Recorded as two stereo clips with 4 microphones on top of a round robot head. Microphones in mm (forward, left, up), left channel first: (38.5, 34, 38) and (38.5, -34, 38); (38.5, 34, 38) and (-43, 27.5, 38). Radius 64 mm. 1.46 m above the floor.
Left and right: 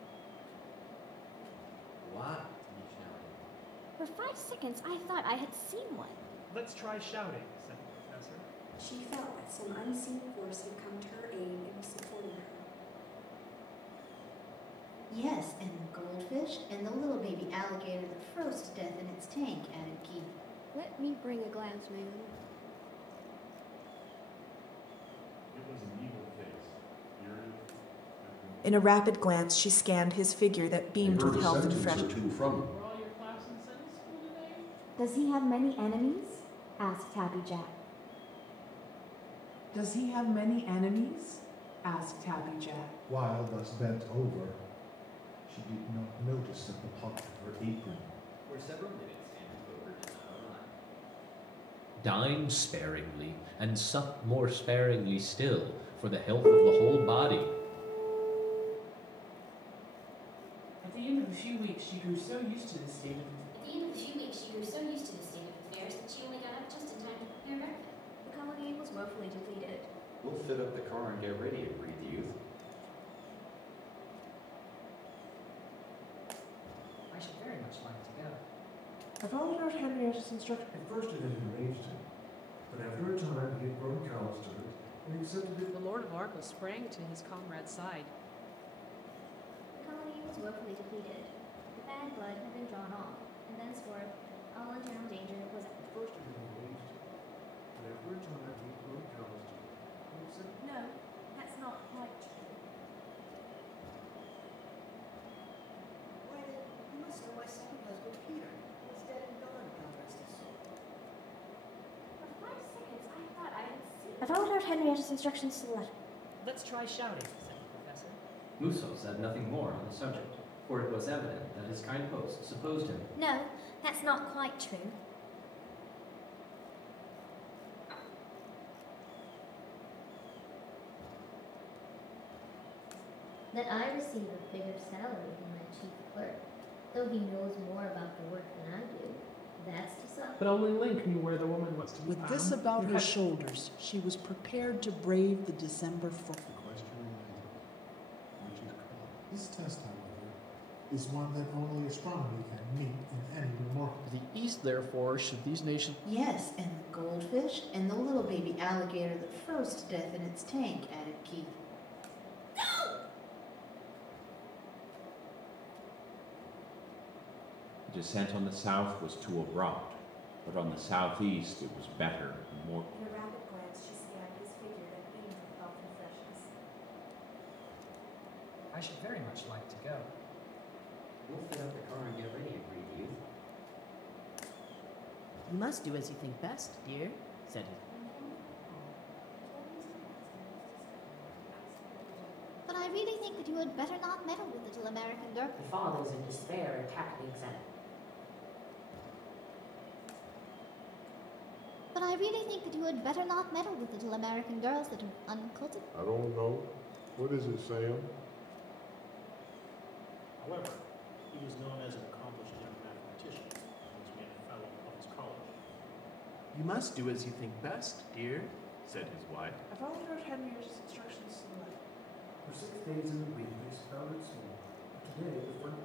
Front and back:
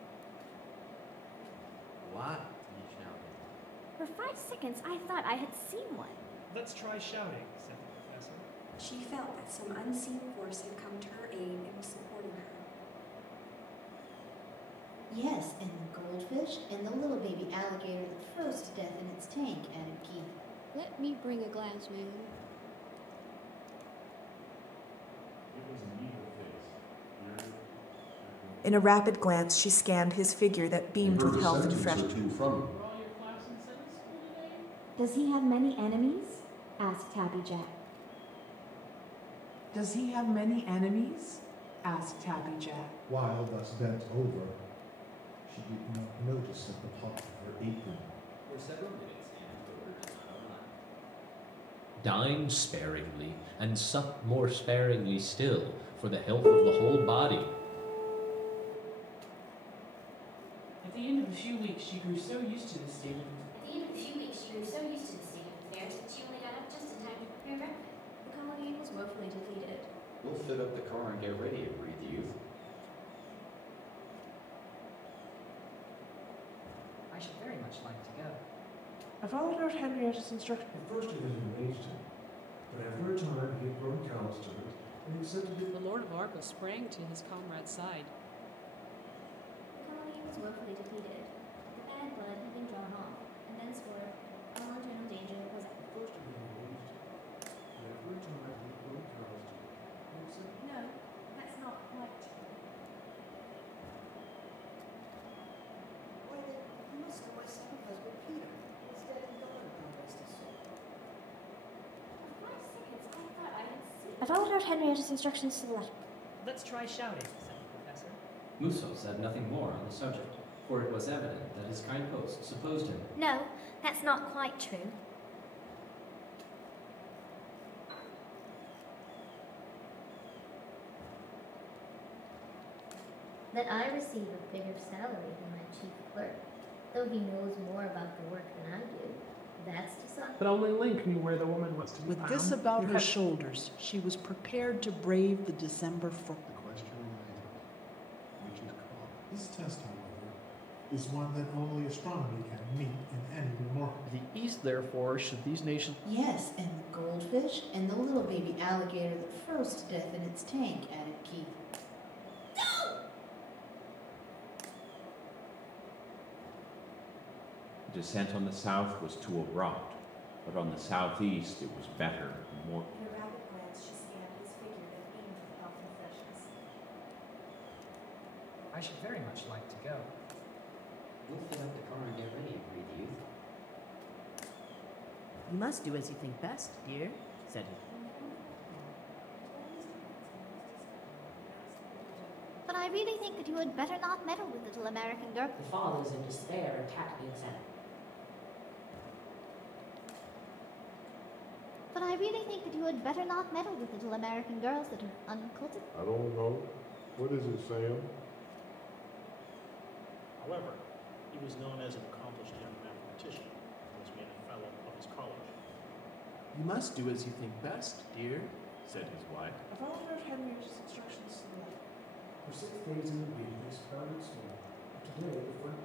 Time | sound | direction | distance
2.0 | a man speaking | 115° left | 1.3 m
4.0 | a woman speaking | 110° right | 0.6 m
6.5 | a man speaking | 165° right | 1.3 m
8.8 | a woman speaking | 95° left | 4 m
15.1 | a woman speaking | 175° left | 3.5 m
20.7 | a woman speaking | 155° right | 0.6 m
25.5 | a man speaking | 170° right | 2.5 m
28.6 | a woman speaking | 60° left | 0.7 m
31.0 | a man speaking | 165° left | 7 m
32.7 | a woman speaking | 175° right | 1.7 m
35.0 | a woman speaking | 165° left | 0.6 m
39.7 | a woman speaking | 105° left | 1.8 m
43.1 | a man speaking | 165° right | 1.4 m
48.5 | a man speaking | 160° right | 2 m
52.0 | a man speaking | 130° right | 1.1 m
56.4 | a piano | 140° right | 1.5 m
60.8 | a woman speaking | 145° right | 7.5 m
63.5 | a woman speaking | 110° right | 6.5 m
68.2 | a woman speaking | 165° left | 3.5 m
70.2 | a man speaking | 135° right | 3 m
77.1 | a man speaking | 80° left | 2.5 m
79.2 | a woman speaking | 105° left | 2 m
80.7 | a man speaking | 155° right | 7 m
85.7 | a woman speaking | 175° left | 0.7 m
89.8 | a woman speaking | 170° right | 2.0 m
95.8 | a man speaking | straight behind | 4.5 m
100.6 | a woman speaking | 105° right | 1.8 m
106.3 | a man speaking | 150° left | 8 m
112.2 | a woman speaking | 175° right | 6.5 m
114.2 | a woman speaking | 145° left | 0.8 m
116.4 | a man speaking | 90° right | 1.2 m
118.6 | a man speaking | 160° right | 3 m
123.2 | a woman speaking | 80° left | 1.1 m
127.9 | a piano | 150° left | 6 m
133.5 | a woman speaking | 115° left | 1.5 m
140.4 | a woman speaking | 135° left | 0.8 m
142.1 | a woman speaking | 80° left | 0.9 m
146.4 | a man speaking | 110° left | 2.5 m
149.3 | a man speaking | 80° right | 3.5 m
154.1 | a man speaking | 100° right | 0.7 m
156.1 | a woman speaking | 175° left | 2.5 m
162.6 | a shout | 165° right | 4 m
167.9 | a man speaking | 90° right | 0.8 m
172.9 | a woman speaking | 150° right | 5.5 m
178.7 | a man speaking | 65° left | 2.5 m
181.3 | a man speaking | 140° right | 3.5 m
185.5 | a man speaking | 60° left | 0.6 m
187.9 | a woman speaking | 145° left | 7.5 m
192.7 | a woman speaking | 110° left | 0.8 m
195.6 | a woman speaking | 150° right | 4.5 m
201.9 | a woman speaking | 75° right | 0.5 m
205.9 | a man speaking | 60° right | 1.2 m
210.4 | a man speaking | 105° left | 4 m
216.5 | a man speaking | 45° left | 1.2 m
219.7 | a woman speaking | straight behind | 2.5 m
222.4 | a man speaking | 155° right | 5.5 m